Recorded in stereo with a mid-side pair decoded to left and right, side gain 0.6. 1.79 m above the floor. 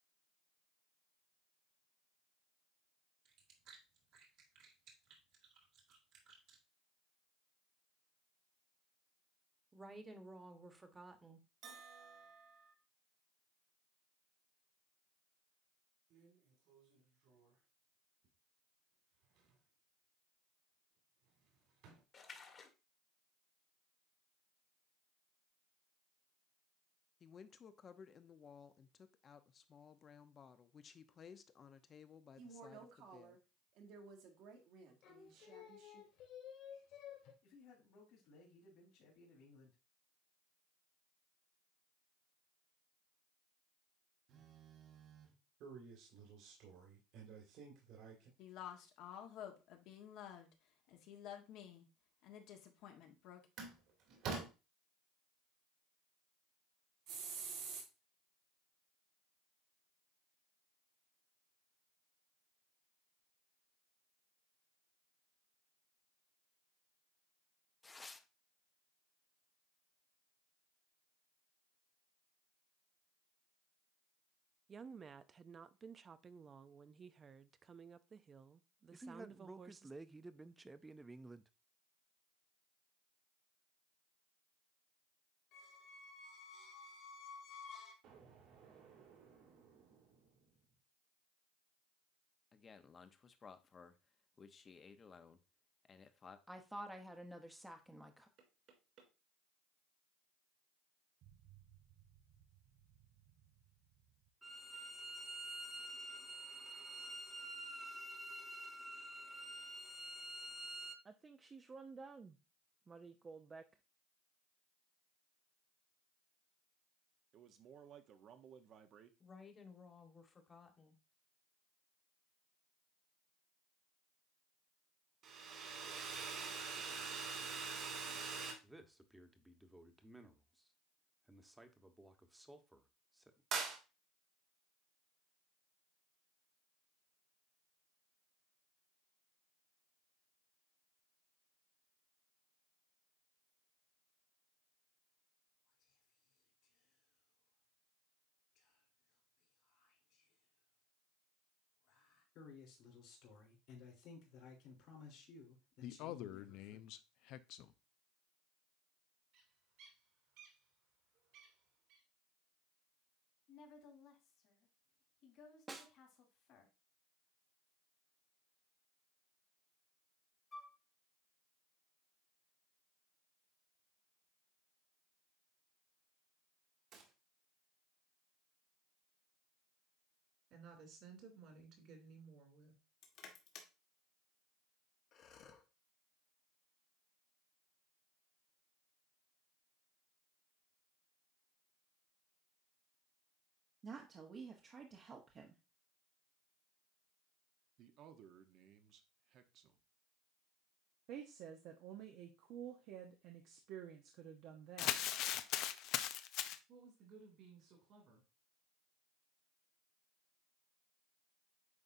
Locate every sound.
3.2 s chewing: 65° right, 2 m
9.7 s a woman speaking: 20° right, 1.4 m
11.6 s a bell: 65° right, 3 m
16.1 s a drawer: 70° right, 4 m
22.1 s a splash: 35° left, 1.6 m
27.2 s a woman speaking: 40° left, 0.9 m
32.4 s a woman speaking: 70° right, 2 m
35.0 s singing: 70° left, 3 m
37.4 s a man speaking: 65° left, 3 m
44.3 s a phone buzzing: 55° right, 1.5 m
45.6 s a man speaking: 65° right, 2.5 m
48.4 s a woman speaking: 70° left, 1.5 m
53.6 s a door slam: 65° right, 2.5 m
57.1 s a hiss: 70° right, 4 m
67.8 s tearing paper: 20° left, 0.6 m
74.7 s a woman speaking: 35° right, 0.6 m
78.9 s a man speaking: 15° right, 0.6 m
85.5 s a squeak: 65° left, 2 m
88.0 s an explosion: 70° right, 2.5 m
92.5 s a man speaking: 30° left, 0.9 m
96.5 s a woman speaking: 5° right, 1.0 m
98.4 s knocking: 60° right, 3 m
101.2 s an explosion: 55° right, 0.7 m
104.4 s a violin: 10° right, 1.1 m
111.0 s a woman speaking: 30° right, 0.7 m
117.3 s a man speaking: 55° right, 1.0 m
119.2 s a woman speaking: 30° left, 1.6 m
125.2 s a hair dryer: 50° right, 2.5 m
128.6 s a man speaking: 10° right, 1.2 m
133.5 s a clap: 50° right, 1.9 m
145.6 s whispering: 70° left, 4 m
152.3 s a man speaking: 65° left, 3.5 m
155.8 s a man speaking: 70° left, 0.6 m
159.3 s a bird: 70° right, 3 m
163.5 s a woman speaking: 60° left, 2.5 m
165.7 s a snare drum: 15° right, 1.1 m
170.5 s a flute: 25° left, 1.1 m
176.9 s a gunshot: 60° right, 2.0 m
180.5 s a woman speaking: 60° right, 3 m
183.0 s crushing: 60° left, 1.8 m
185.1 s breathing: 55° left, 1.3 m
193.8 s a woman speaking: 40° right, 1.1 m
197.8 s a man speaking: 60° right, 1.1 m
201.1 s a woman speaking: 70° right, 1.0 m
204.8 s crumpling: 65° left, 0.5 m
206.7 s a woman speaking: 60° right, 3 m